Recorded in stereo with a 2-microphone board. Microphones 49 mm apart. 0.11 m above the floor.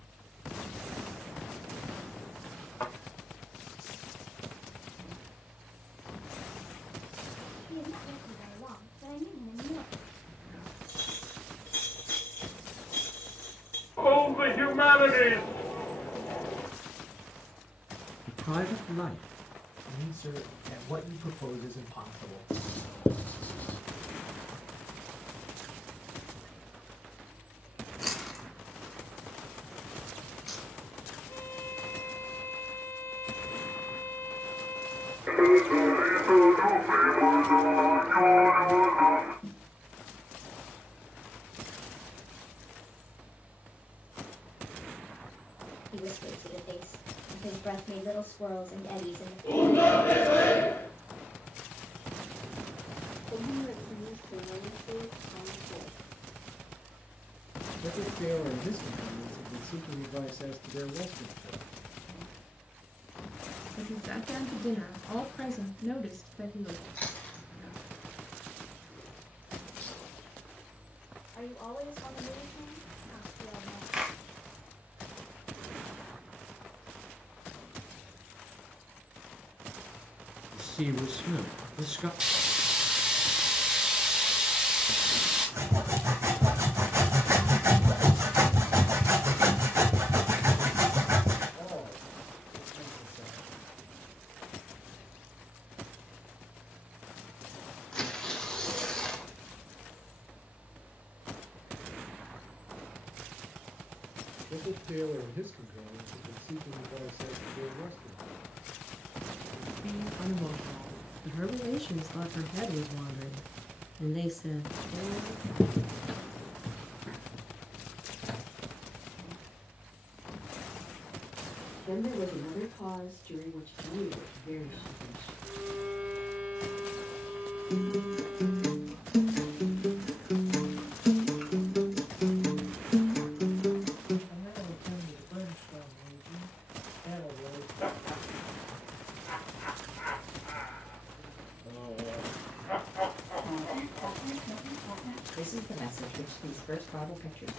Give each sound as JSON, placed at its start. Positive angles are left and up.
{"t": 2.8, "sound": "a thud", "side_deg": 80, "distance_m": 4.5}
{"t": 7.7, "sound": "a woman speaking", "side_deg": 60, "distance_m": 3.5}
{"t": 10.9, "sound": "a clink", "side_deg": 60, "distance_m": 4.5}
{"t": 14.0, "sound": "a shout", "side_deg": 50, "distance_m": 4.0}
{"t": 18.3, "sound": "a man speaking", "side_deg": 10, "distance_m": 1.4}
{"t": 19.9, "sound": "a man speaking", "side_deg": 50, "distance_m": 6.5}
{"t": 22.5, "sound": "writing", "side_deg": 35, "distance_m": 0.8}
{"t": 28.0, "sound": "chewing", "side_deg": 0, "distance_m": 1.7}
{"t": 31.3, "sound": "a violin", "side_deg": 70, "distance_m": 0.9}
{"t": 35.3, "sound": "singing", "side_deg": -20, "distance_m": 2.5}
{"t": 39.4, "sound": "a snare drum", "side_deg": 20, "distance_m": 2.5}
{"t": 45.9, "sound": "a woman speaking", "side_deg": 45, "distance_m": 4.0}
{"t": 49.4, "sound": "a shout", "side_deg": 60, "distance_m": 3.0}
{"t": 53.3, "sound": "a woman speaking", "side_deg": 40, "distance_m": 5.5}
{"t": 57.8, "sound": "a man speaking", "side_deg": 30, "distance_m": 1.6}
{"t": 63.7, "sound": "a woman speaking", "side_deg": 10, "distance_m": 1.7}
{"t": 67.0, "sound": "chewing", "side_deg": 40, "distance_m": 2.0}
{"t": 71.3, "sound": "a woman speaking", "side_deg": 35, "distance_m": 5.5}
{"t": 73.9, "sound": "a clap", "side_deg": -15, "distance_m": 1.9}
{"t": 80.5, "sound": "a man speaking", "side_deg": -15, "distance_m": 1.4}
{"t": 82.2, "sound": "frying", "side_deg": -10, "distance_m": 3.0}
{"t": 85.6, "sound": "sawing", "side_deg": -80, "distance_m": 1.7}
{"t": 91.6, "sound": "a man speaking", "side_deg": 55, "distance_m": 7.0}
{"t": 97.9, "sound": "tearing paper", "side_deg": 15, "distance_m": 1.0}
{"t": 104.5, "sound": "a man speaking", "side_deg": -45, "distance_m": 1.8}
{"t": 109.8, "sound": "a woman speaking", "side_deg": 0, "distance_m": 1.7}
{"t": 111.2, "sound": "a woman speaking", "side_deg": 0, "distance_m": 1.2}
{"t": 115.4, "sound": "a crack", "side_deg": -5, "distance_m": 0.7}
{"t": 121.9, "sound": "a woman speaking", "side_deg": 40, "distance_m": 3.5}
{"t": 125.5, "sound": "a violin", "side_deg": -25, "distance_m": 0.9}
{"t": 127.7, "sound": "a guitar", "side_deg": -5, "distance_m": 1.3}
{"t": 134.3, "sound": "a man speaking", "side_deg": 70, "distance_m": 3.5}
{"t": 137.8, "sound": "laughter", "side_deg": 35, "distance_m": 4.0}
{"t": 143.4, "sound": "a squeak", "side_deg": 55, "distance_m": 3.5}
{"t": 145.4, "sound": "a man speaking", "side_deg": 45, "distance_m": 2.5}